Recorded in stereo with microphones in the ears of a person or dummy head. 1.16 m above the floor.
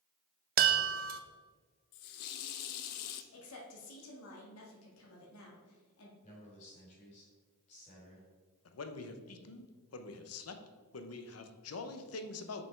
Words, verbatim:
Except deceit and lying, nothing could come of it now. And number of the centuries, et cetera. When we have eaten, when we have slept, when we have jolly things about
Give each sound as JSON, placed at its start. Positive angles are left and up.
{"t": 0.6, "sound": "a chime", "side_deg": -40, "distance_m": 0.7}
{"t": 1.9, "sound": "a running tap", "side_deg": 50, "distance_m": 0.6}
{"t": 3.3, "sound": "a woman speaking", "side_deg": 75, "distance_m": 2.0}
{"t": 6.2, "sound": "a man speaking", "side_deg": 40, "distance_m": 3.0}
{"t": 8.7, "sound": "a man speaking", "side_deg": 80, "distance_m": 0.9}